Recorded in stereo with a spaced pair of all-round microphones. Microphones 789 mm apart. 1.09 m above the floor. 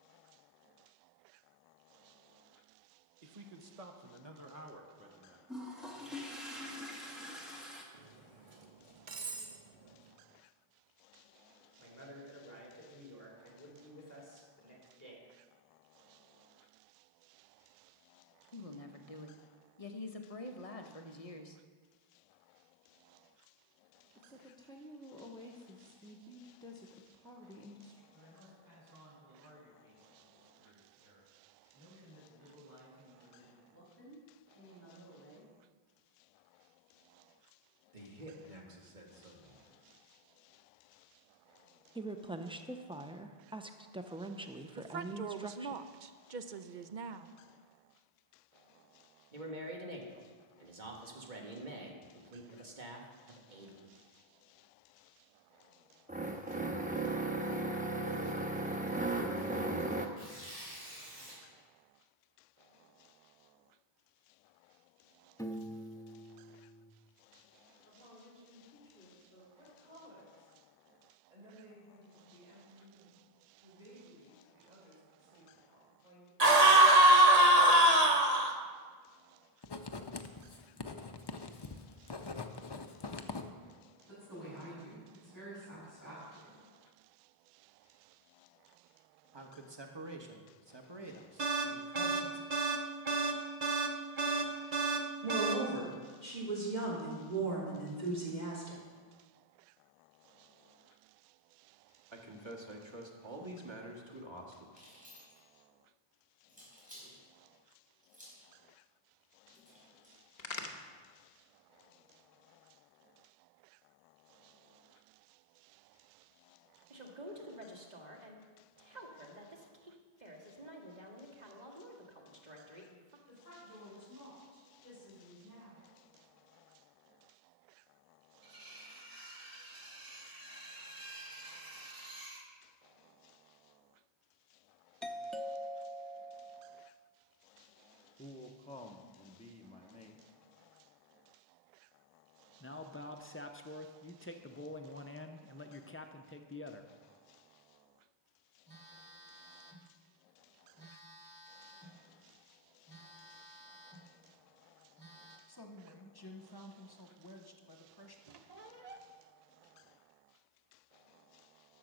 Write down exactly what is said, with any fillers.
If we could stop in another hour, My mother had arrived at New York and would be with us the next day. He will never do it, yet he is a brave lad for his years. It's like a tiny little oasis in a huge desert of poverty and history. I must pass on to the larger case, sir. Notion that the little life can be often in another way. They hit, Naxos said suddenly. He replenished the fire, asked deferentially for any instruction. The front door was locked, just as it is now. They were married in April, and his office was ready in May, complete with a staff of eighty. How could separation separate us? Moreover, she was young and warm and enthusiastic. I confess I trust all these matters to an Austin. I shall go to the registrar and tell her that this Kate Ferris is neither down in the catalog nor the college directory. But the front door was locked, just as it is now. Who will come and be my mate? Now, Bob Sapsworth, you take the bowling one end and let your captain take the other. Suddenly, Jim found himself wedged by the pressure.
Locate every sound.
3.2 s a man speaking: 60° right (ahead or behind), 1.3 m; by 5.4 s centre (ahead or behind), 1.4 m
5.5 s a toilet flushing: centre (ahead or behind), 1.8 m
7.9 s cutlery clinking: 75° right (ahead or behind), 1.4 m
11.8 s a man speaking: 25° left (ahead or behind), 3.5 m
18.5 s a woman speaking: 50° left (ahead or behind), 1.1 m
24.1 s a woman speaking: 5° left (ahead or behind), 0.9 m
28.1 s a man speaking: 25° left (ahead or behind), 6 m
33.7 s a woman speaking: 15° left (ahead or behind), 5.5 m
37.9 s a man speaking: 80° right, 2 m
42.0 s a woman speaking: 5° right (ahead or behind), 0.6 m
44.8 s a woman speaking: 75° right (ahead or behind), 0.8 m
49.3 s a man speaking: 80° right, 1.9 m
56.1 s a drill: 10° right (ahead or behind), 0.9 m
60.2 s tearing paper: 15° left (ahead or behind), 5.5 m
65.4 s a piano: 5° left (ahead or behind), 0.6 m
67.8 s a woman speaking: 15° left (ahead or behind), 3.5 m
69.6 s a woman speaking: 65° right (ahead or behind), 4.5 m
76.4 s a scream: 55° right (ahead or behind), 1.7 m
79.6 s writing: 35° left (ahead or behind), 0.7 m
84.1 s a woman speaking: 15° right (ahead or behind), 6 m
89.3 s a man speaking: 35° right (ahead or behind), 1.2 m
91.4 s an alarm: 60° right (ahead or behind), 1.0 m
95.2 s a woman speaking: 70° right (ahead or behind), 3.5 m
102.1 s a man speaking: 35° right (ahead or behind), 1.7 m
104.8 s keys jangling: 10° right (ahead or behind), 5 m
110.4 s a crack: 60° left (ahead or behind), 1.1 m
116.9 s a woman speaking: 65° right (ahead or behind), 2 m
123.3 s a woman speaking: 20° left (ahead or behind), 4.5 m
128.4 s cutlery clinking: 25° right (ahead or behind), 1.5 m
135.0 s a doorbell: centre (ahead or behind), 0.6 m
138.2 s a man speaking: 10° left (ahead or behind), 0.9 m
142.6 s a man speaking: 15° left (ahead or behind), 0.7 m
148.7 s a phone buzzing: 10° right (ahead or behind), 1.6 m
155.5 s a woman speaking: 30° left (ahead or behind), 1.0 m
158.3 s a squeak: 55° right (ahead or behind), 1.0 m